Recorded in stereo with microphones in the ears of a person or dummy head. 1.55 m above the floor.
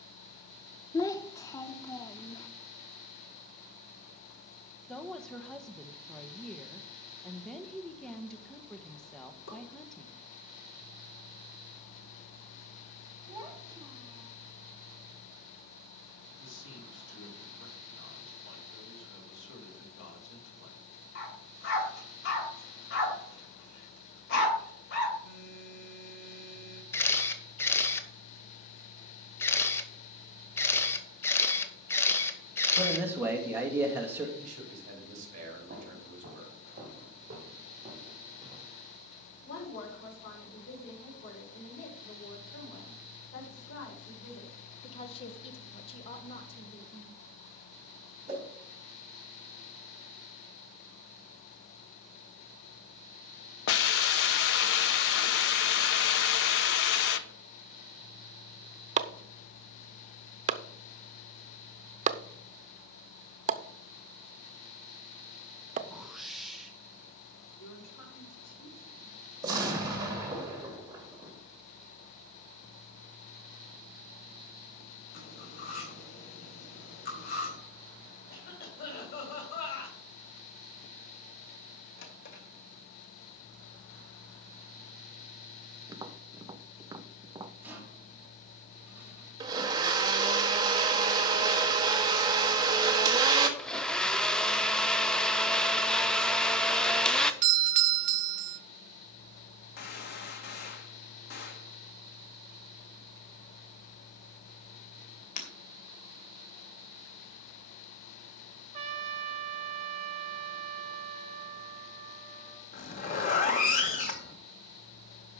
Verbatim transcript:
Mutterton. So was her husband for a year, and then he began to comfort himself by hunting. This seems to have been recognized by those who have asserted that God's intellect Put in this way, the idea had a certain... He shook his head in despair and returned to his work. One war correspondent who visited headquarters in the midst of the war turmoil thus describes his visit. Because she has eaten what she ought not to have eaten.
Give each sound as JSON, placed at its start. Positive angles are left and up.
{"t": 0.9, "sound": "a child speaking", "side_deg": 20, "distance_m": 0.7}
{"t": 4.9, "sound": "a woman speaking", "side_deg": 5, "distance_m": 1.1}
{"t": 9.5, "sound": "a pop", "side_deg": 80, "distance_m": 6.0}
{"t": 13.3, "sound": "a child speaking", "side_deg": -25, "distance_m": 1.6}
{"t": 16.4, "sound": "a man speaking", "side_deg": 80, "distance_m": 3.0}
{"t": 21.1, "sound": "a dog barking", "side_deg": 70, "distance_m": 3.0}
{"t": 25.2, "sound": "a phone buzzing", "side_deg": 60, "distance_m": 1.4}
{"t": 26.9, "sound": "a camera shutter", "side_deg": 15, "distance_m": 0.9}
{"t": 32.8, "sound": "a man speaking", "side_deg": -10, "distance_m": 2.0}
{"t": 34.4, "sound": "a man speaking", "side_deg": -50, "distance_m": 4.0}
{"t": 35.7, "sound": "footsteps", "side_deg": -50, "distance_m": 3.5}
{"t": 39.4, "sound": "a woman speaking", "side_deg": 70, "distance_m": 5.5}
{"t": 44.8, "sound": "a woman speaking", "side_deg": 35, "distance_m": 1.4}
{"t": 48.3, "sound": "a whoosh", "side_deg": -35, "distance_m": 2.5}
{"t": 53.7, "sound": "a hiss", "side_deg": 70, "distance_m": 0.7}
{"t": 59.0, "sound": "chopping", "side_deg": -40, "distance_m": 0.5}
{"t": 65.8, "sound": "a whoosh", "side_deg": 0, "distance_m": 1.0}
{"t": 67.6, "sound": "a woman speaking", "side_deg": 90, "distance_m": 6.5}
{"t": 69.4, "sound": "an explosion", "side_deg": -20, "distance_m": 2.0}
{"t": 75.1, "sound": "cutlery clinking", "side_deg": 55, "distance_m": 5.0}
{"t": 78.3, "sound": "a cough", "side_deg": 55, "distance_m": 3.5}
{"t": 82.0, "sound": "a drawer", "side_deg": 60, "distance_m": 2.0}
{"t": 85.9, "sound": "tapping", "side_deg": -20, "distance_m": 0.5}
{"t": 87.6, "sound": "a rattle", "side_deg": -10, "distance_m": 2.5}
{"t": 89.4, "sound": "a blender", "side_deg": -25, "distance_m": 1.1}
{"t": 93.6, "sound": "a blender", "side_deg": 5, "distance_m": 0.5}
{"t": 97.4, "sound": "a doorbell", "side_deg": -50, "distance_m": 1.1}
{"t": 99.8, "sound": "a gunshot", "side_deg": 55, "distance_m": 1.1}
{"t": 105.4, "sound": "breaking glass", "side_deg": 50, "distance_m": 2.5}
{"t": 108.7, "sound": "a trumpet", "side_deg": -40, "distance_m": 1.3}
{"t": 112.7, "sound": "a zipper", "side_deg": 35, "distance_m": 0.8}